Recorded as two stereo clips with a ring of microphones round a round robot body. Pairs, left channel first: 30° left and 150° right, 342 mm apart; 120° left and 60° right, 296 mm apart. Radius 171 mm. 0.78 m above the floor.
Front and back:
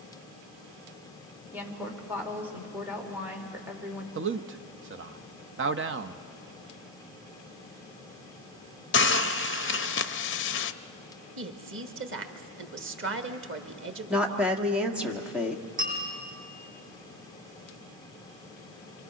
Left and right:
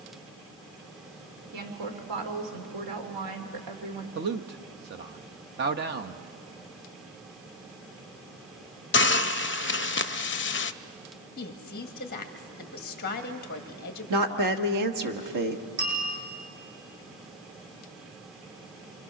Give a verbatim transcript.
He uncorked bottles and poured out wine for everyone. Salute, said I. Bow down. He had seized his axe and was striding toward the edge of the Not bar. Badly answered, Fate.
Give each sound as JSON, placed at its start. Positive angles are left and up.
{"t": 1.5, "sound": "a woman speaking", "azimuth_deg": -65, "distance_m": 3.0}
{"t": 4.2, "sound": "a man speaking", "azimuth_deg": -105, "distance_m": 0.7}
{"t": 8.9, "sound": "a hiss", "azimuth_deg": 80, "distance_m": 0.5}
{"t": 11.4, "sound": "a woman speaking", "azimuth_deg": 170, "distance_m": 1.4}
{"t": 14.1, "sound": "a woman speaking", "azimuth_deg": -65, "distance_m": 1.6}
{"t": 15.8, "sound": "a bell", "azimuth_deg": -85, "distance_m": 7.5}